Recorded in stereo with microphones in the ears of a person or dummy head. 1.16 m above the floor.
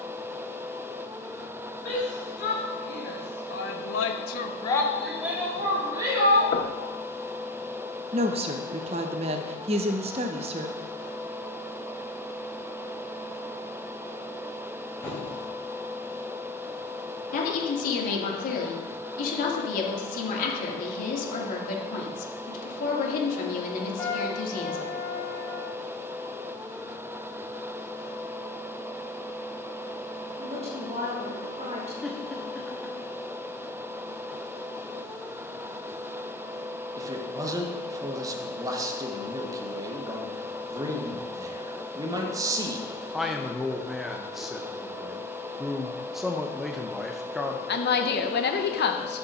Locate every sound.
1.9 s a shout: 55° left (ahead or behind), 3.5 m; by 6.5 s 25° right (ahead or behind), 3 m
6.5 s knocking: 50° left (ahead or behind), 0.9 m
8.1 s a woman speaking: 30° right (ahead or behind), 0.6 m
15.0 s a squeak: 20° left (ahead or behind), 3.5 m
17.3 s a woman speaking: 50° left (ahead or behind), 2 m
24.0 s a flute: 15° left (ahead or behind), 1.1 m
30.4 s a woman speaking: 30° right (ahead or behind), 1.6 m
32.0 s a giggle: 5° left (ahead or behind), 1.2 m
37.0 s a man speaking: 25° right (ahead or behind), 1.2 m
43.1 s a man speaking: centre (ahead or behind), 0.6 m
47.7 s a woman speaking: 55° left (ahead or behind), 0.8 m